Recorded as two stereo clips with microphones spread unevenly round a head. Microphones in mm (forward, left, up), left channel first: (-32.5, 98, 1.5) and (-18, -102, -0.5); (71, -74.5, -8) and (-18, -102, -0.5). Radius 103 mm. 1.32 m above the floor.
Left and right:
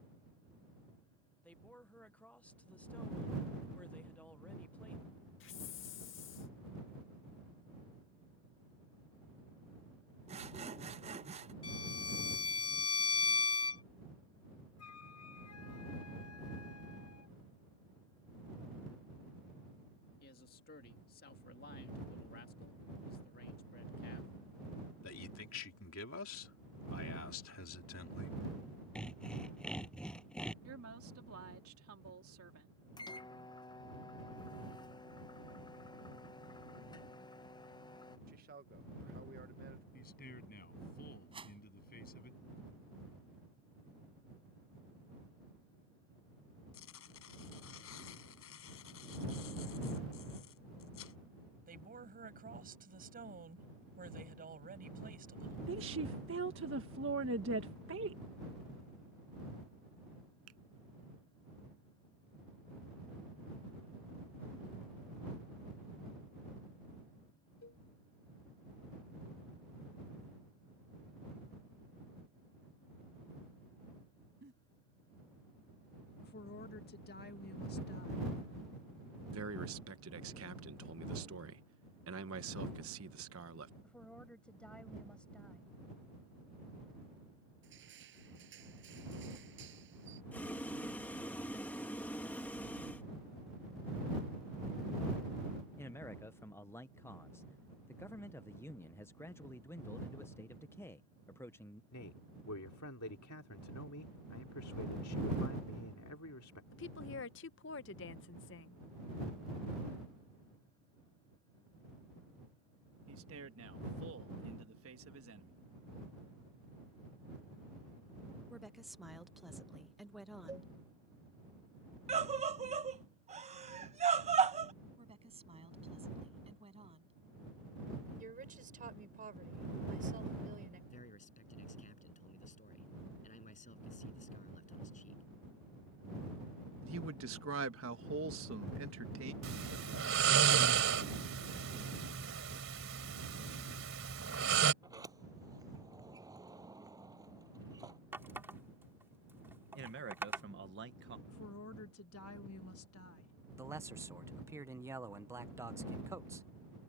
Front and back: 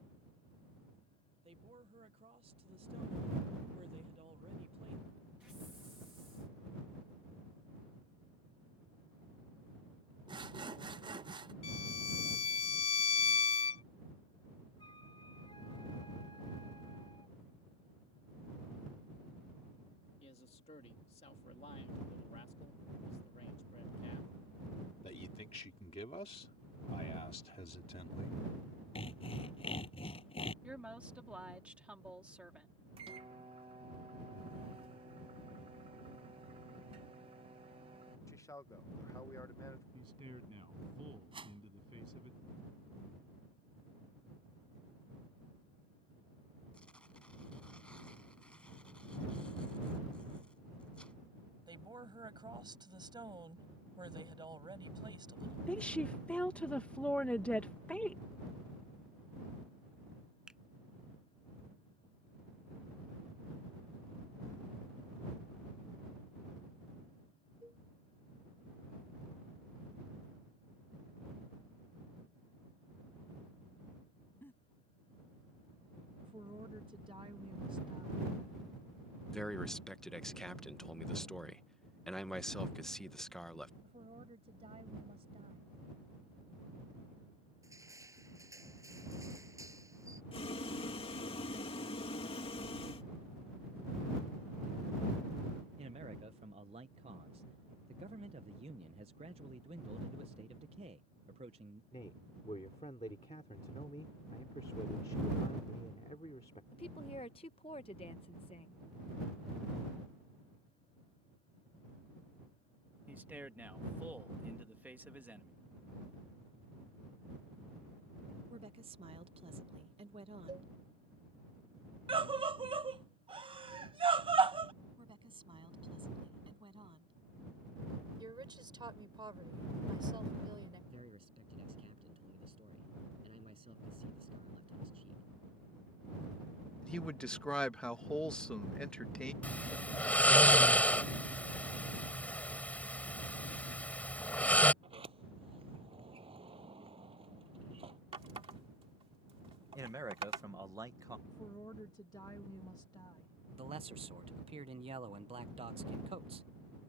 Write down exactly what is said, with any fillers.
They bore her across to the stone where they had already played. He is a sturdy, self-reliant little rascal, is the range-bred cat. That you think she can give us? I asked hesitantly. Your most obliged, humble servant. She shall go, or how we are to manage. He stared now, full into the face of it. They bore her across to the stone where they had already placed a little. Then she fell to the floor in a dead faint. For order to die, we must die. Very respected ex-captain told me the story, and I myself could see the scar left. For order to die, we must die. In America, from a like cause, the government of the Union has gradually dwindled into a state of decay, approaching... Nay, were your friend Lady Catherine to know me, I am persuaded she will find me in every respect. The people here are too poor to dance and sing. He stared now, full into the face of his enemy. Rebecca smiled pleasantly and went on. No! No! Rebecca smiled pleasantly and went on. Your riches taught me poverty, myself a millionaire. Very respected ex-captain told me the story, and I myself could see the scar left on his cheek. He would describe how wholesome, entertaining... In America, from a light co- For order to die, we must die. The lesser sort appeared in yellow and black dogskin coats.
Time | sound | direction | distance
1.4 | a woman speaking | 175° left | ?
5.4 | a hiss | 115° left | ?
10.3 | sawing | 140° right | ?
11.6 | a violin | 30° left | ?
14.8 | a flute | 85° left | ?
20.2 | a man speaking | 50° left | ?
25.0 | a man speaking | 70° left | ?
28.9 | sawing | 10° left | ?
30.6 | a woman speaking | 85° right | ?
33.0 | a microwave | 160° left | ?
38.3 | a man speaking | 40° right | ?
39.9 | a man speaking | 135° left | ?
41.3 | a whoosh | 150° right | ?
46.7 | tearing paper | 100° left | ?
51.7 | a woman speaking | 130° right | ?
55.7 | a woman speaking | 60° right | ?
60.5 | a finger snap | 80° right | ?
67.6 | a cowbell | 125° left | ?
74.4 | a giggle | 50° right | ?
76.2 | a woman speaking | 130° left | ?
79.3 | a man speaking | 65° right | ?
83.8 | a woman speaking | straight behind | ?
87.6 | crushing | 110° right | ?
90.3 | boiling | 10° left | ?
95.8 | a man speaking | 170° left | ?
101.9 | a man speaking | 75° left | ?
106.7 | a woman speaking | 65° left | ?
113.1 | a man speaking | 95° right | ?
118.5 | a woman speaking | 175° right | ?
120.5 | a cowbell | 160° right | ?
122.1 | a scream | 140° right | ?
125.0 | a woman speaking | 145° right | ?
128.2 | a woman speaking | 135° right | ?
130.9 | a man speaking | 145° left | ?
136.8 | a man speaking | 65° right | ?
139.4 | snoring | 55° right | ?
144.8 | a sliding door | 160° right | ?
148.1 | a running tap | 165° right | ?
149.8 | a man speaking | 110° right | ?
151.3 | a woman speaking | 85° left | ?
153.6 | a man speaking | 160° right | ?